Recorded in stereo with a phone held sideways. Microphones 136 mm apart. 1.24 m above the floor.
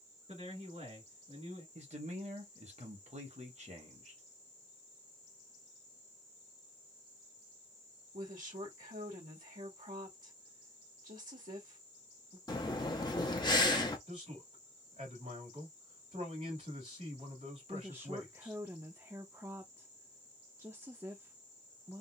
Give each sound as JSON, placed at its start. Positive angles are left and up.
{"t": 0.3, "sound": "a man speaking", "side_deg": -60, "distance_m": 2.0}
{"t": 1.8, "sound": "a man speaking", "side_deg": -55, "distance_m": 1.2}
{"t": 8.1, "sound": "a woman speaking", "side_deg": -80, "distance_m": 1.7}
{"t": 12.5, "sound": "breathing", "side_deg": 30, "distance_m": 0.7}
{"t": 14.1, "sound": "a man speaking", "side_deg": -65, "distance_m": 2.0}
{"t": 17.7, "sound": "a woman speaking", "side_deg": -20, "distance_m": 0.5}